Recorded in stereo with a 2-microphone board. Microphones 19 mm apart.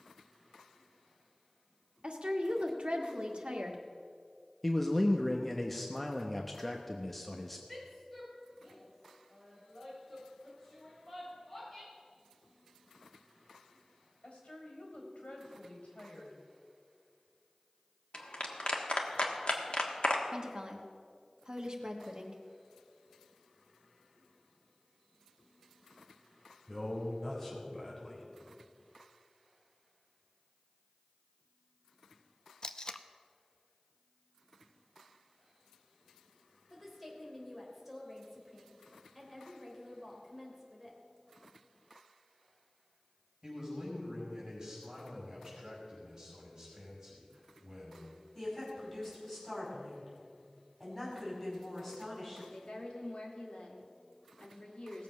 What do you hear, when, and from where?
2.0 s a woman speaking: 60° right (ahead or behind), 1.5 m
4.6 s a man speaking: 10° left (ahead or behind), 0.8 m
7.7 s a woman speaking: 10° left (ahead or behind), 4.5 m
14.2 s a woman speaking: 80° left, 3.5 m
18.1 s a clap: 65° left (ahead or behind), 1.4 m
20.3 s a woman speaking: 35° right (ahead or behind), 1.4 m
26.7 s a man speaking: 10° left (ahead or behind), 4 m
32.6 s tape being pulled: 40° left (ahead or behind), 0.6 m
36.7 s a woman speaking: 5° right (ahead or behind), 3 m
43.4 s a man speaking: 25° right (ahead or behind), 5.5 m
48.4 s a woman speaking: 5° left (ahead or behind), 6 m
52.5 s a woman speaking: 70° left (ahead or behind), 2.5 m